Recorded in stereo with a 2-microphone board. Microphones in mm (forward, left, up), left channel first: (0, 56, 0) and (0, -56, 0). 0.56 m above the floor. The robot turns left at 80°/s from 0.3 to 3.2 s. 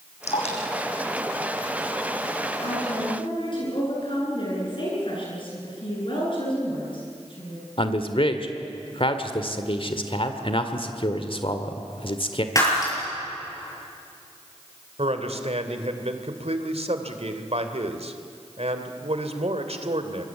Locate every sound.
0.2 s dripping: 75° left (ahead or behind), 5 m; by 2.4 s 85° right, 5 m
2.6 s a woman speaking: 95° left, 9 m; by 7.7 s 50° left, 9 m
7.8 s a man speaking: 50° left (ahead or behind), 1.7 m
12.6 s breaking glass: 30° left (ahead or behind), 8 m
15.0 s a man speaking: 65° right (ahead or behind), 2.5 m